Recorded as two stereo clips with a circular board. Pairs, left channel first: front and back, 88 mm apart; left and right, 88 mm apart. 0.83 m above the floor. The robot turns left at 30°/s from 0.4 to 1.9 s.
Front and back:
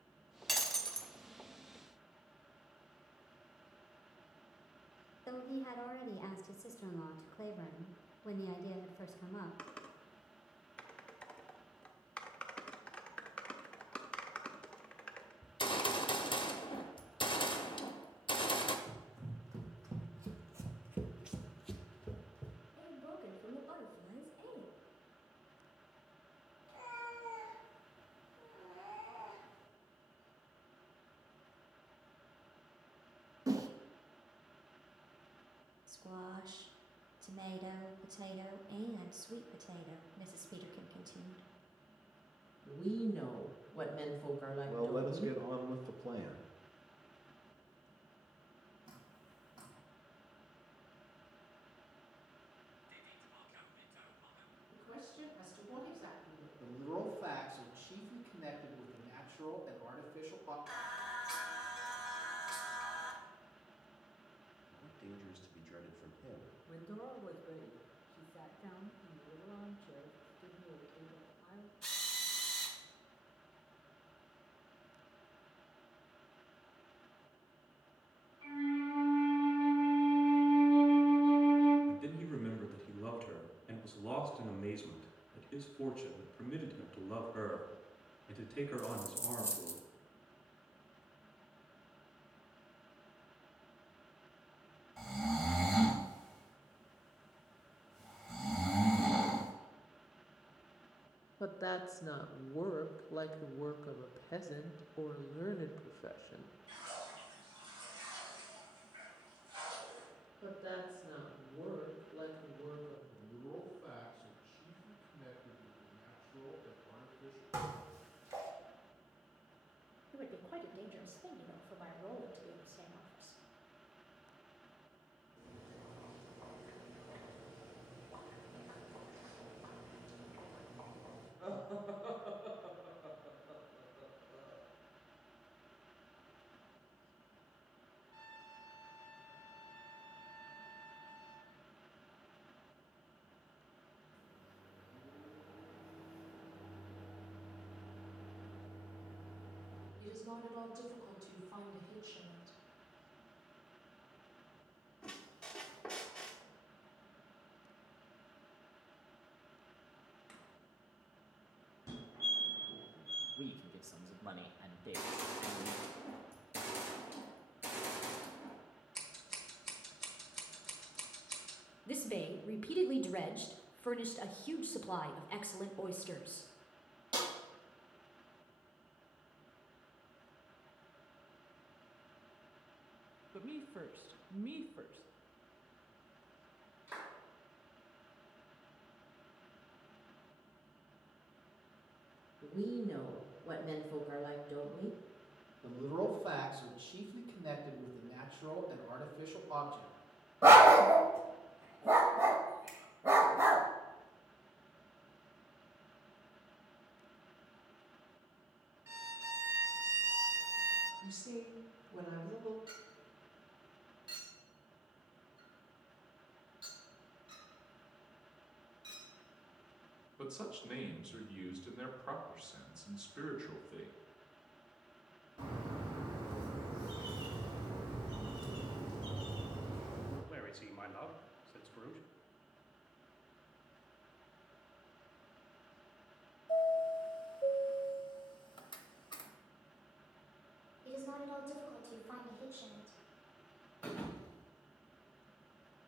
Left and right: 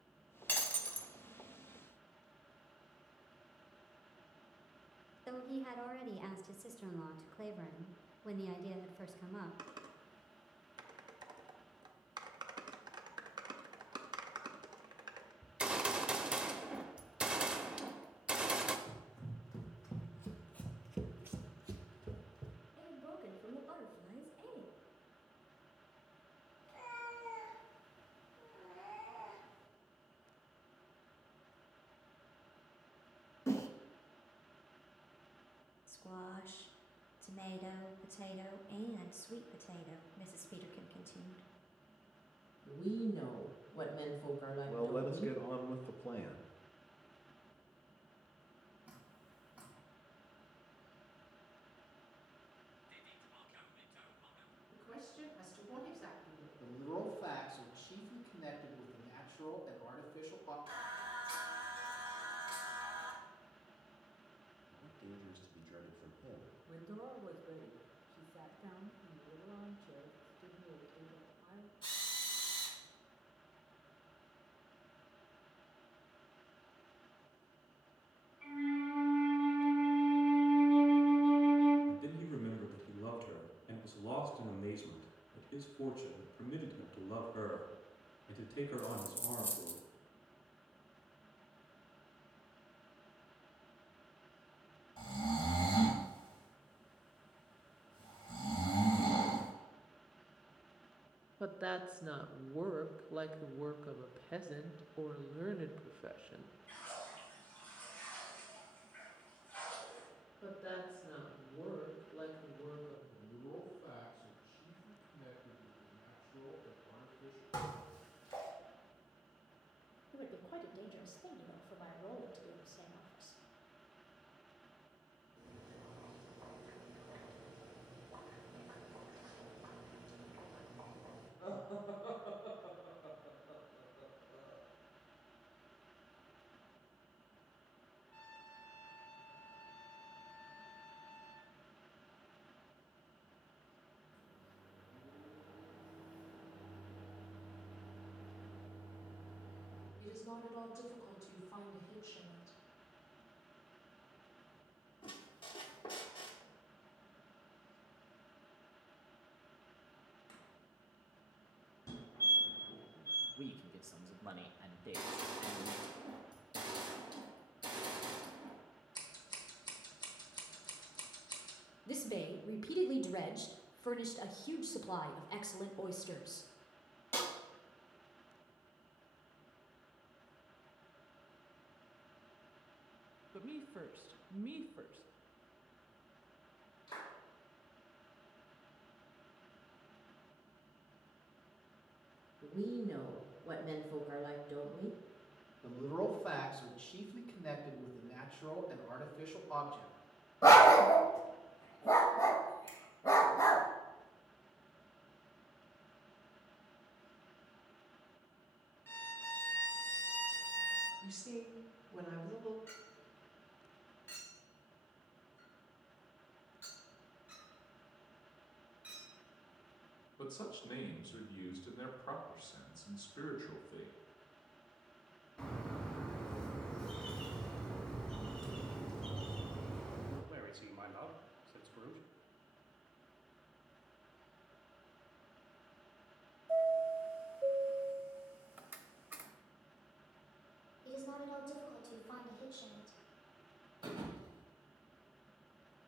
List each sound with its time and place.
0.5 s breaking glass: 85° left, 0.7 m; by 1.1 s 70° left, 0.7 m
5.3 s a woman speaking: straight ahead, 0.8 m
9.6 s typing on a keyboard: 75° right, 0.6 m
15.4 s a gunshot: 15° right, 0.6 m
18.9 s running footsteps: 130° left, 2.5 m; by 22.6 s 70° right, 1.9 m
22.8 s a woman speaking: 160° right, 1.5 m
26.6 s a cat meowing: 175° left, 4 m
33.5 s a whoosh: 140° left, 0.5 m
35.9 s a woman speaking: 150° left, 0.9 m
42.6 s a woman speaking: 75° left, 1.5 m
44.7 s a man speaking: 150° left, 1.0 m
48.9 s dripping: 160° right, 2 m
52.9 s whispering: 145° right, 0.8 m
54.7 s a woman speaking: straight behind, 4 m
56.6 s a man speaking: 120° left, 1.9 m
60.7 s singing: 95° right, 1.9 m
64.7 s a man speaking: 100° right, 1.3 m
66.7 s a man speaking: 70° right, 1.2 m
71.8 s a drill: 85° left, 1.8 m
78.4 s a flute: 165° right, 3 m
81.9 s a man speaking: 80° left, 2 m
88.8 s a dropped coin: 40° left, 0.6 m
95.0 s snoring: 90° left, 2 m
101.4 s a woman speaking: 20° right, 0.5 m
106.7 s a splash: 160° left, 2.5 m
110.4 s a woman speaking: 165° left, 4 m
113.1 s a man speaking: 85° left, 2.5 m
117.5 s dishes clattering: 125° left, 1.7 m
120.1 s a woman speaking: 115° left, 1.5 m
125.4 s boiling: 125° right, 2 m
131.4 s laughter: 95° left, 1.4 m
138.1 s a trumpet: 160° left, 2 m
144.1 s a microwave: 105° right, 3 m
150.0 s a woman speaking: 140° left, 2.5 m
155.0 s a squeak: 80° left, 0.7 m
160.3 s chopping: 95° left, 2.5 m
161.9 s a fire alarm: 135° left, 4 m
163.4 s a man speaking: 135° right, 0.8 m
164.8 s a gunshot: 120° right, 2 m
168.9 s scissors: 80° left, 1.4 m
171.9 s a woman speaking: 65° left, 0.8 m
177.1 s a snare drum: 155° left, 3 m
183.3 s a woman speaking: 135° right, 0.5 m
186.9 s a clap: 115° left, 3 m
192.4 s a woman speaking: 130° right, 1.5 m
195.6 s a man speaking: 170° left, 1.6 m
200.4 s a dog barking: 130° left, 0.8 m
202.7 s a finger snap: 90° left, 1.9 m
208.9 s a violin: 140° left, 0.7 m
211.0 s a woman speaking: 170° right, 2 m
212.7 s a clink: 155° left, 1.2 m
217.3 s a clink: 160° right, 1.8 m
220.2 s a man speaking: 100° left, 1.4 m
225.4 s a bird: 170° left, 1.9 m
230.3 s a man speaking: 75° right, 0.9 m
236.5 s a chime: 25° right, 0.8 m
240.8 s a woman speaking: 120° left, 3.5 m
243.8 s a thud: 75° right, 2 m